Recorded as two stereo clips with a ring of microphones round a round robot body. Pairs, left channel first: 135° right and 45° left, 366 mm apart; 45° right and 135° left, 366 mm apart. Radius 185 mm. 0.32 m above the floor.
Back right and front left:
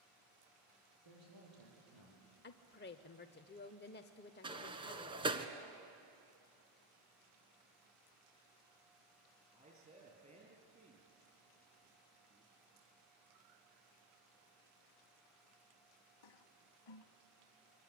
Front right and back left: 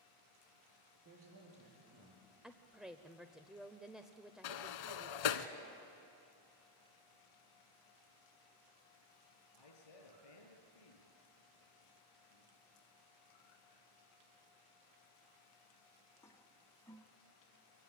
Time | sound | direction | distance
1.0 | a man speaking | 80° left | 9 m
2.4 | a woman speaking | 140° right | 0.9 m
4.4 | a sliding door | 30° right | 1.3 m
9.5 | a man speaking | 25° right | 8.5 m
16.2 | a toilet flushing | 125° right | 1.4 m